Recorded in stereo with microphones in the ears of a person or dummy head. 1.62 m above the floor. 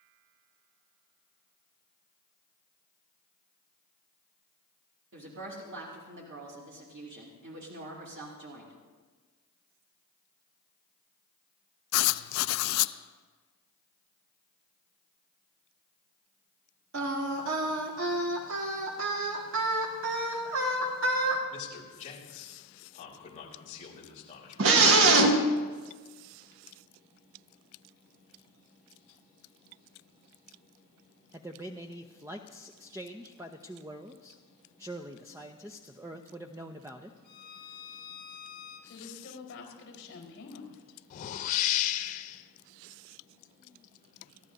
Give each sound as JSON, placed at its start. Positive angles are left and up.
{"t": 5.1, "sound": "a woman speaking", "side_deg": -70, "distance_m": 2.5}
{"t": 11.9, "sound": "writing", "side_deg": 70, "distance_m": 0.6}
{"t": 16.9, "sound": "singing", "side_deg": -80, "distance_m": 1.8}
{"t": 21.5, "sound": "a man speaking", "side_deg": 30, "distance_m": 3.5}
{"t": 24.6, "sound": "a scream", "side_deg": -70, "distance_m": 1.6}
{"t": 31.3, "sound": "a man speaking", "side_deg": -10, "distance_m": 0.6}
{"t": 37.2, "sound": "a violin", "side_deg": 45, "distance_m": 1.8}
{"t": 38.9, "sound": "a woman speaking", "side_deg": 60, "distance_m": 4.0}
{"t": 41.1, "sound": "a whoosh", "side_deg": 50, "distance_m": 1.0}